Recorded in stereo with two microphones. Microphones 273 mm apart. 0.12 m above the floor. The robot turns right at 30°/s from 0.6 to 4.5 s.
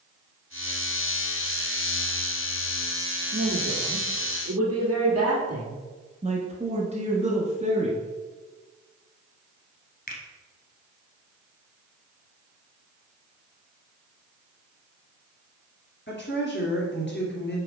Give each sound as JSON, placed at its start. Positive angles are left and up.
{"t": 3.3, "sound": "a woman speaking", "azimuth_deg": -110, "distance_m": 2.5}
{"t": 6.2, "sound": "a man speaking", "side_deg": -25, "distance_m": 1.3}
{"t": 10.1, "sound": "a finger snap", "side_deg": 35, "distance_m": 1.2}
{"t": 16.1, "sound": "a woman speaking", "side_deg": 40, "distance_m": 2.0}